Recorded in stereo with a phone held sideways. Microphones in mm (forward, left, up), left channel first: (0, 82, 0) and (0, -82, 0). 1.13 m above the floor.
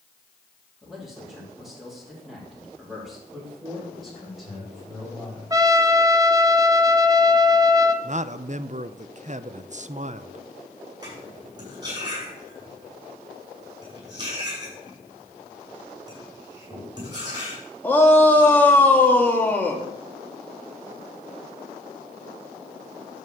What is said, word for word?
The legislature was still stiff-necked and perverse. But Ford was content for a while. Not a member of the cabinet smiled. Oh!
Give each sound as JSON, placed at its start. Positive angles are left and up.
{"t": 0.8, "sound": "a man speaking", "side_deg": -5, "distance_m": 2.5}
{"t": 3.3, "sound": "a man speaking", "side_deg": 0, "distance_m": 4.5}
{"t": 5.5, "sound": "a trumpet", "side_deg": -20, "distance_m": 0.8}
{"t": 8.0, "sound": "a man speaking", "side_deg": -50, "distance_m": 0.5}
{"t": 11.0, "sound": "cutlery clinking", "side_deg": -25, "distance_m": 6.0}
{"t": 17.8, "sound": "a shout", "side_deg": 10, "distance_m": 2.0}